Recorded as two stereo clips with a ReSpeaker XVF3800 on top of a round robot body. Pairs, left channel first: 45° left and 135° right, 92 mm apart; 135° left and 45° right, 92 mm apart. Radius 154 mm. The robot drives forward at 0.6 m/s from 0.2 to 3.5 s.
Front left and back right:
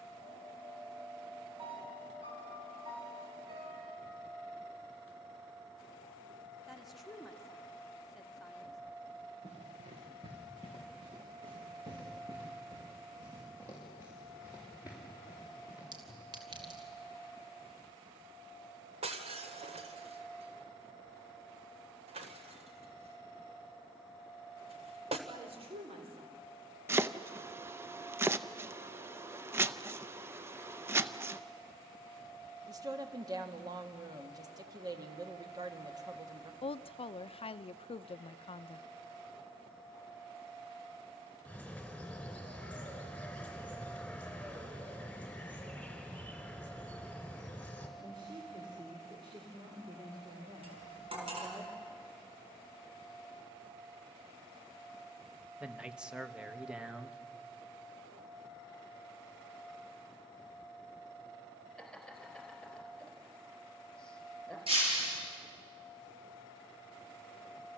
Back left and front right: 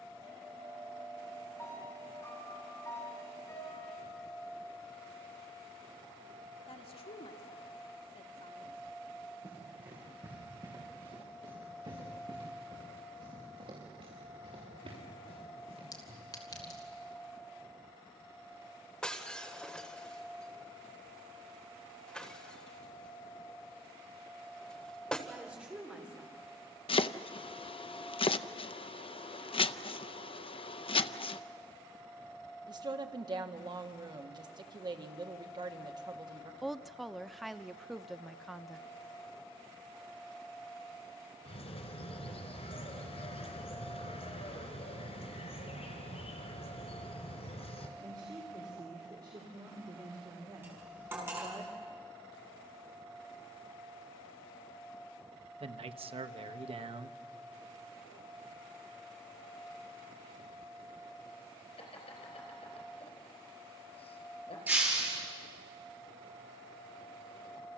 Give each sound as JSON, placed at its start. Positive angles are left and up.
{"t": 1.6, "sound": "a piano", "azimuth_deg": -165, "distance_m": 5.0}
{"t": 6.7, "sound": "a woman speaking", "azimuth_deg": 135, "distance_m": 1.8}
{"t": 9.4, "sound": "running footsteps", "azimuth_deg": -105, "distance_m": 6.5}
{"t": 15.9, "sound": "a clink", "azimuth_deg": -175, "distance_m": 3.0}
{"t": 19.0, "sound": "breaking glass", "azimuth_deg": -145, "distance_m": 1.4}
{"t": 25.3, "sound": "a woman speaking", "azimuth_deg": -120, "distance_m": 4.0}
{"t": 26.9, "sound": "chopping", "azimuth_deg": 160, "distance_m": 0.6}
{"t": 32.7, "sound": "a woman speaking", "azimuth_deg": -85, "distance_m": 1.7}
{"t": 36.6, "sound": "a woman speaking", "azimuth_deg": 45, "distance_m": 0.5}
{"t": 41.5, "sound": "a bird", "azimuth_deg": 125, "distance_m": 3.0}
{"t": 48.0, "sound": "a woman speaking", "azimuth_deg": -90, "distance_m": 3.5}
{"t": 50.6, "sound": "cutlery clinking", "azimuth_deg": -110, "distance_m": 5.5}
{"t": 55.6, "sound": "a man speaking", "azimuth_deg": -55, "distance_m": 1.1}
{"t": 61.8, "sound": "laughter", "azimuth_deg": 130, "distance_m": 4.5}
{"t": 64.7, "sound": "breaking glass", "azimuth_deg": -115, "distance_m": 7.5}